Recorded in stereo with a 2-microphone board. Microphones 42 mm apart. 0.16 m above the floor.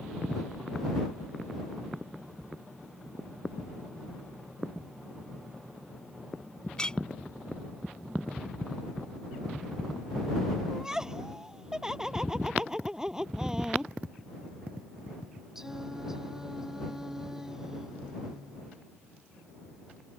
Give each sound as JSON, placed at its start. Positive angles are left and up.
{"t": 6.8, "sound": "a clink", "side_deg": 20}
{"t": 10.7, "sound": "laughter", "side_deg": -15}
{"t": 15.6, "sound": "singing", "side_deg": -10}